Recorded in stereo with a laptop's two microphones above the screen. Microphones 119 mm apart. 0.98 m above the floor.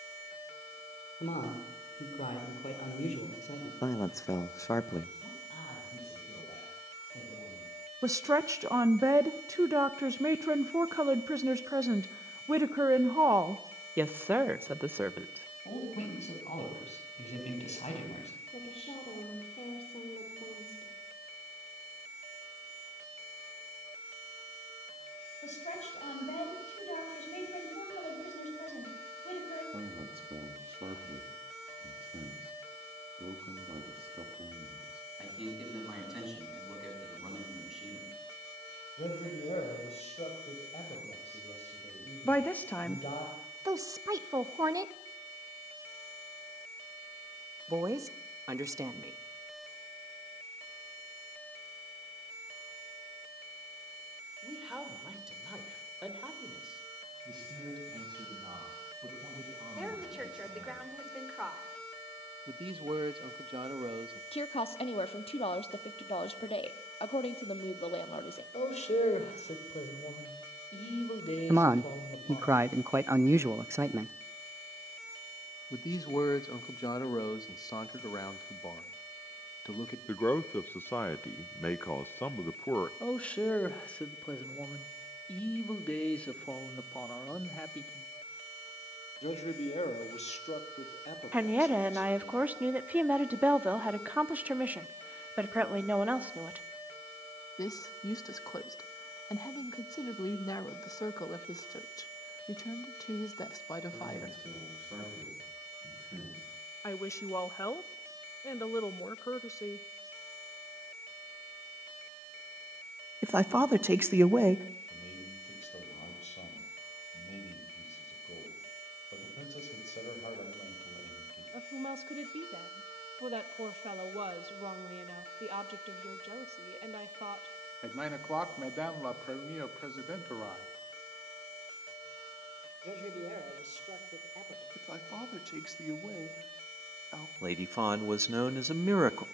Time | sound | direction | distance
1.2 | a man speaking | 80° left | 3 m
3.8 | a man speaking | 25° left (ahead or behind) | 0.8 m
5.2 | a man speaking | 75° left (ahead or behind) | 5.5 m
8.0 | a woman speaking | 25° right (ahead or behind) | 0.9 m
14.0 | a woman speaking | 20° right (ahead or behind) | 0.8 m
15.7 | a man speaking | 70° left (ahead or behind) | 5.5 m
18.5 | a woman speaking | 60° left (ahead or behind) | 3 m
25.4 | a woman speaking | 85° left | 6.5 m
29.7 | a man speaking | 55° right (ahead or behind) | 2.5 m
35.2 | a man speaking | 5° right (ahead or behind) | 6.5 m
39.0 | a man speaking | 60° left (ahead or behind) | 5 m
42.2 | a woman speaking | 15° left (ahead or behind) | 1.1 m
43.6 | a woman speaking | 30° right (ahead or behind) | 1.4 m
47.7 | a woman speaking | 30° right (ahead or behind) | 1.4 m
54.4 | a man speaking | 5° right (ahead or behind) | 3.5 m
57.2 | a man speaking | 40° right (ahead or behind) | 5.5 m
59.8 | a woman speaking | 5° right (ahead or behind) | 4 m
62.5 | a man speaking | 50° right (ahead or behind) | 1.3 m
64.3 | a woman speaking | 55° left (ahead or behind) | 1.4 m
68.5 | a man speaking | 75° left (ahead or behind) | 3.5 m
71.5 | a man speaking | 25° right (ahead or behind) | 0.6 m
75.7 | a man speaking | 30° left (ahead or behind) | 1.2 m
80.1 | a man speaking | 15° left (ahead or behind) | 0.6 m
83.0 | a man speaking | 10° left (ahead or behind) | 1.5 m
89.2 | a man speaking | 65° left (ahead or behind) | 1.9 m
91.3 | a woman speaking | 15° right (ahead or behind) | 1.4 m
97.6 | a woman speaking | 30° left (ahead or behind) | 1.2 m
103.9 | a man speaking | 15° right (ahead or behind) | 9.5 m
106.8 | a woman speaking | 25° left (ahead or behind) | 0.7 m
113.2 | a man speaking | 20° right (ahead or behind) | 0.7 m
114.9 | a man speaking | 75° left (ahead or behind) | 4.5 m
121.5 | a woman speaking | 60° right (ahead or behind) | 1.5 m
127.8 | a man speaking | 5° right (ahead or behind) | 2.0 m
132.8 | a man speaking | 85° right | 2.5 m
134.8 | a man speaking | 5° right (ahead or behind) | 2 m
137.4 | a man speaking | 20° right (ahead or behind) | 0.9 m